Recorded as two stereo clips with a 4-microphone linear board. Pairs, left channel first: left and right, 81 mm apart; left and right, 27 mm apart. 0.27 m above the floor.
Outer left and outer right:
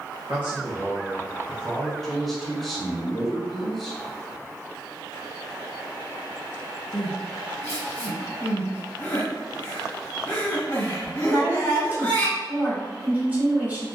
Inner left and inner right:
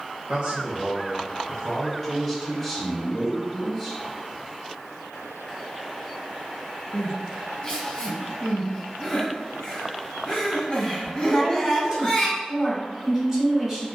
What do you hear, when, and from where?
0.3 s a man speaking: 35° right (ahead or behind), 1.0 m; by 1.9 s 25° left (ahead or behind), 1.4 m
2.0 s a man speaking: centre (ahead or behind), 1.0 m
6.9 s crying: 30° left (ahead or behind), 1.4 m
11.3 s a woman speaking: 20° right (ahead or behind), 1.7 m